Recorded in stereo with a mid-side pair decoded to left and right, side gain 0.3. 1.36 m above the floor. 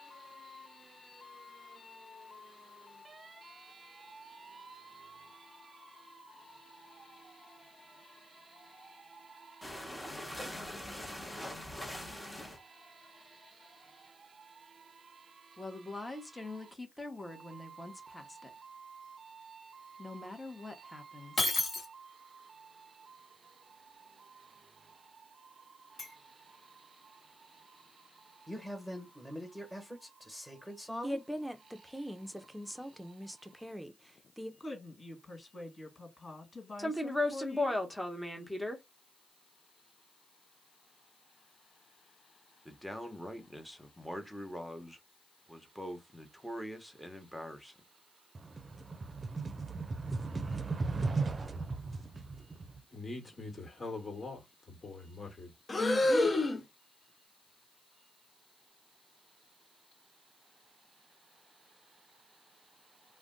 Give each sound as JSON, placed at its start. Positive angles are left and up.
{"t": 9.6, "sound": "breathing", "azimuth_deg": 15, "distance_m": 1.1}
{"t": 15.6, "sound": "a woman speaking", "azimuth_deg": 20, "distance_m": 1.0}
{"t": 21.4, "sound": "breaking glass", "azimuth_deg": 50, "distance_m": 1.7}
{"t": 26.0, "sound": "a clink", "azimuth_deg": 40, "distance_m": 1.9}
{"t": 28.5, "sound": "a man speaking", "azimuth_deg": 5, "distance_m": 1.3}
{"t": 31.0, "sound": "a woman speaking", "azimuth_deg": -5, "distance_m": 0.7}
{"t": 34.6, "sound": "a woman speaking", "azimuth_deg": 40, "distance_m": 1.9}
{"t": 36.8, "sound": "a woman speaking", "azimuth_deg": 15, "distance_m": 1.1}
{"t": 42.6, "sound": "a man speaking", "azimuth_deg": 5, "distance_m": 1.1}
{"t": 48.4, "sound": "a rattle", "azimuth_deg": -40, "distance_m": 0.5}
{"t": 52.9, "sound": "a man speaking", "azimuth_deg": 40, "distance_m": 1.5}
{"t": 55.7, "sound": "breathing", "azimuth_deg": 40, "distance_m": 0.7}